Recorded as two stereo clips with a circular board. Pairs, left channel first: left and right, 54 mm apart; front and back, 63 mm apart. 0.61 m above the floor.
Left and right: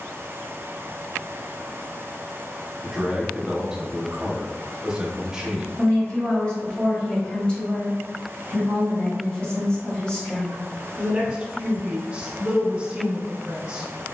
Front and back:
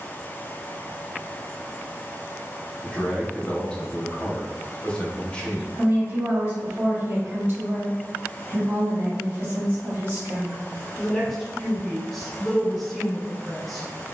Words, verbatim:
The drag developed under the car, a simple machine. Only a few hours before he had come to her in all the magnificence of his strength. For the next few weeks, little was seen of the prince.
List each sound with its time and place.
2.8 s a man speaking: 45° right, 0.7 m
5.8 s a woman speaking: 145° left, 1.2 m
11.0 s a woman speaking: 85° right, 1.0 m